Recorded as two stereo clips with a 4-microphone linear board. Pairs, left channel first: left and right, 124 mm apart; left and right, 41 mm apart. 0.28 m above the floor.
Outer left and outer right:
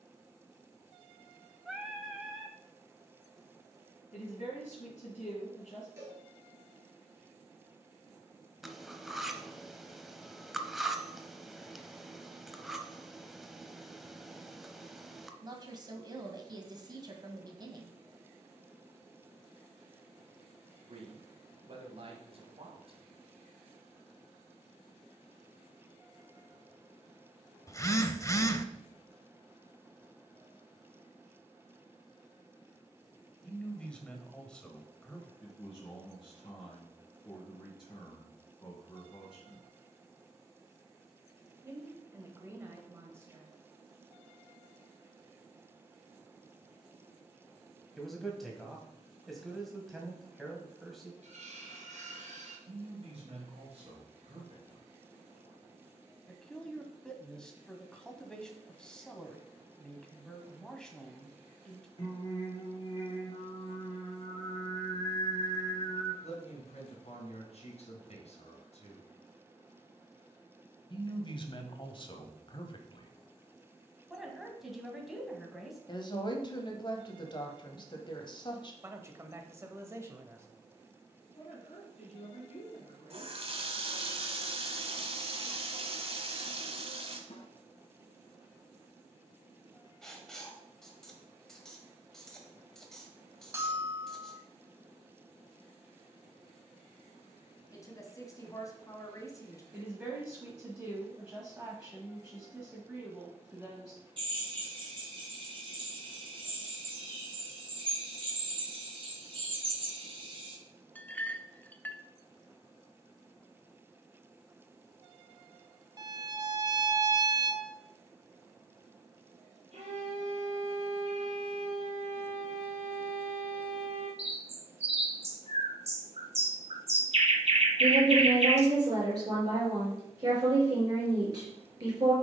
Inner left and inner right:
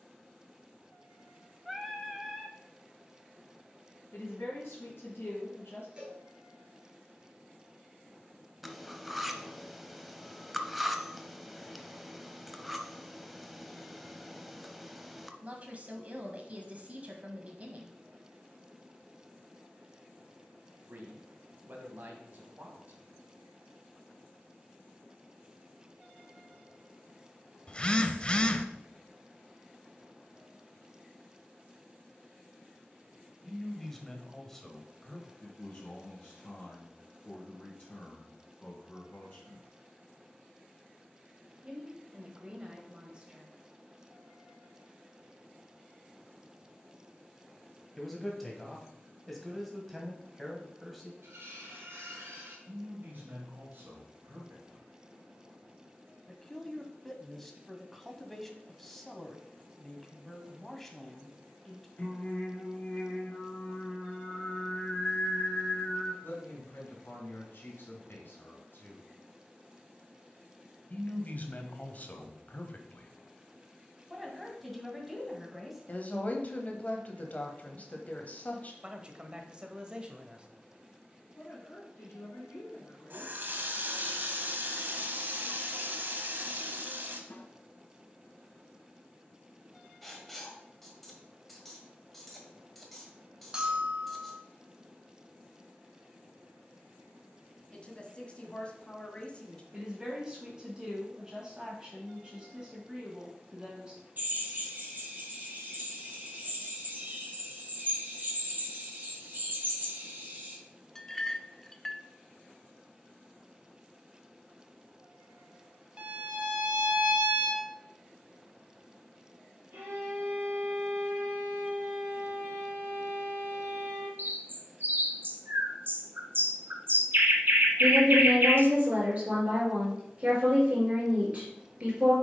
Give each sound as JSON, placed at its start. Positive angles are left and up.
{"t": 1.6, "sound": "singing", "side_deg": -5, "distance_m": 1.0}
{"t": 4.1, "sound": "a woman speaking", "side_deg": 70, "distance_m": 3.5}
{"t": 6.0, "sound": "a cowbell", "side_deg": -25, "distance_m": 4.0}
{"t": 8.6, "sound": "cutlery clinking", "side_deg": -5, "distance_m": 0.7}
{"t": 15.4, "sound": "a woman speaking", "side_deg": -35, "distance_m": 1.6}
{"t": 20.8, "sound": "a man speaking", "side_deg": -50, "distance_m": 1.8}
{"t": 27.7, "sound": "a phone buzzing", "side_deg": 25, "distance_m": 0.5}
{"t": 33.4, "sound": "a man speaking", "side_deg": 10, "distance_m": 1.3}
{"t": 35.4, "sound": "a man speaking", "side_deg": 35, "distance_m": 3.0}
{"t": 41.6, "sound": "a woman speaking", "side_deg": -20, "distance_m": 1.5}
{"t": 48.0, "sound": "a man speaking", "side_deg": 0, "distance_m": 1.7}
{"t": 51.2, "sound": "cutlery clinking", "side_deg": -75, "distance_m": 2.5}
{"t": 52.7, "sound": "a man speaking", "side_deg": -50, "distance_m": 2.5}
{"t": 56.3, "sound": "a man speaking", "side_deg": 5, "distance_m": 1.4}
{"t": 62.0, "sound": "singing", "side_deg": 45, "distance_m": 3.5}
{"t": 66.2, "sound": "a man speaking", "side_deg": 60, "distance_m": 3.0}
{"t": 70.9, "sound": "a man speaking", "side_deg": 40, "distance_m": 1.2}
{"t": 74.1, "sound": "a woman speaking", "side_deg": 0, "distance_m": 1.9}
{"t": 75.9, "sound": "a woman speaking", "side_deg": 40, "distance_m": 1.2}
{"t": 78.8, "sound": "a man speaking", "side_deg": -20, "distance_m": 1.0}
{"t": 81.4, "sound": "a woman speaking", "side_deg": 60, "distance_m": 3.5}
{"t": 83.1, "sound": "a running tap", "side_deg": -50, "distance_m": 1.2}
{"t": 87.3, "sound": "a snare drum", "side_deg": 60, "distance_m": 1.5}
{"t": 90.0, "sound": "writing", "side_deg": 5, "distance_m": 1.5}
{"t": 93.5, "sound": "a bell", "side_deg": -20, "distance_m": 1.3}
{"t": 97.7, "sound": "a woman speaking", "side_deg": 25, "distance_m": 1.7}
{"t": 99.7, "sound": "a woman speaking", "side_deg": -10, "distance_m": 1.9}
{"t": 104.2, "sound": "a drill", "side_deg": -45, "distance_m": 2.5}
{"t": 111.0, "sound": "a clink", "side_deg": 15, "distance_m": 0.5}
{"t": 116.0, "sound": "a violin", "side_deg": -30, "distance_m": 1.1}
{"t": 119.7, "sound": "a violin", "side_deg": -55, "distance_m": 4.0}
{"t": 124.2, "sound": "a bird", "side_deg": -55, "distance_m": 1.1}
{"t": 127.8, "sound": "a woman speaking", "side_deg": -35, "distance_m": 4.5}